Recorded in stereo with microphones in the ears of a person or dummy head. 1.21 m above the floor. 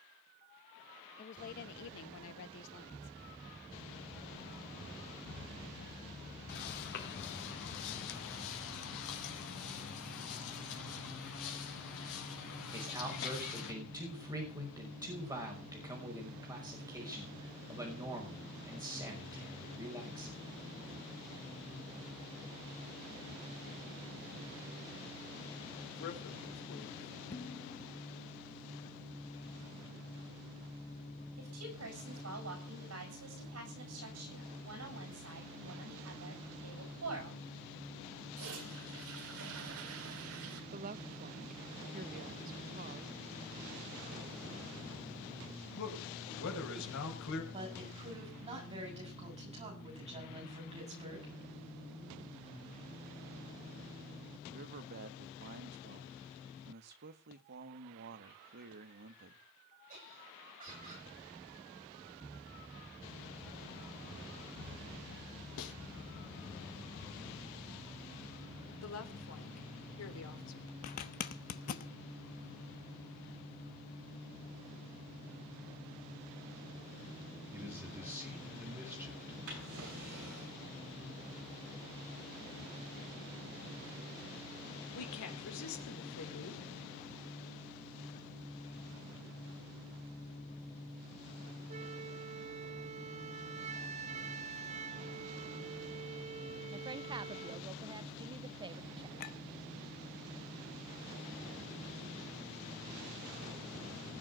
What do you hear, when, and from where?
1.2 s a woman speaking: 30° left (ahead or behind), 0.7 m; by 3.2 s 55° left (ahead or behind), 1.3 m
6.5 s footsteps: 55° left (ahead or behind), 4 m; by 13.7 s 75° left (ahead or behind), 6 m
12.7 s a man speaking: 15° right (ahead or behind), 6 m
26.0 s a man speaking: 65° left (ahead or behind), 4 m
27.3 s dishes clattering: 25° left (ahead or behind), 0.7 m
31.4 s a woman speaking: 75° right (ahead or behind), 8.5 m
38.4 s a toilet flushing: 75° right (ahead or behind), 2.5 m
40.7 s a woman speaking: 45° right (ahead or behind), 0.8 m
45.8 s a man speaking: 75° left (ahead or behind), 6 m
47.5 s a woman speaking: 30° right (ahead or behind), 8.5 m
54.5 s a man speaking: 50° right (ahead or behind), 1.6 m
59.9 s laughter: 35° right (ahead or behind), 8.5 m
65.6 s a snare drum: 70° left (ahead or behind), 2.5 m
68.8 s a woman speaking: 85° left, 3.5 m
70.8 s a zipper: 45° left (ahead or behind), 1.2 m
77.5 s a man speaking: 10° right (ahead or behind), 6 m
79.5 s a drawer: 60° right (ahead or behind), 7 m
84.9 s a woman speaking: 70° left (ahead or behind), 4.5 m
91.7 s a flute: 35° right (ahead or behind), 0.8 m
96.7 s a woman speaking: 20° right (ahead or behind), 0.5 m
99.2 s a clink: 50° left (ahead or behind), 1.4 m